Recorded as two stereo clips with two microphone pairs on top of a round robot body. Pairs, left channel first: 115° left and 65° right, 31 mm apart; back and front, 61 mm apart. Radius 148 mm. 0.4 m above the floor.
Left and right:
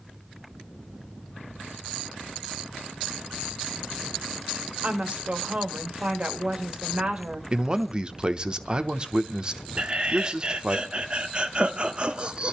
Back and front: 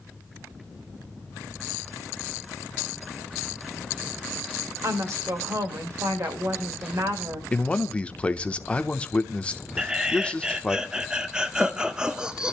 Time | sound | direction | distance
4.8 | a woman speaking | 25° right | 2.0 m
7.5 | a man speaking | 110° right | 1.2 m
9.8 | laughter | 65° right | 1.2 m